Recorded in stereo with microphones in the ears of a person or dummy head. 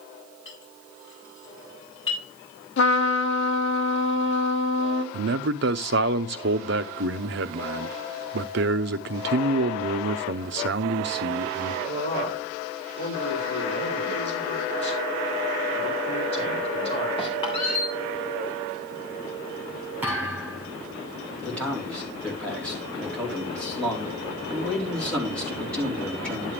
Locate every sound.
0.5 s a clink: 35° left (ahead or behind), 8 m
2.8 s a trumpet: 70° left (ahead or behind), 1.2 m
5.1 s a man speaking: 60° right (ahead or behind), 0.6 m
11.8 s a man speaking: 35° left (ahead or behind), 5 m
17.2 s a squeak: 35° left (ahead or behind), 2.5 m
20.0 s a thud: 10° right (ahead or behind), 4.5 m
21.4 s a man speaking: 10° left (ahead or behind), 3 m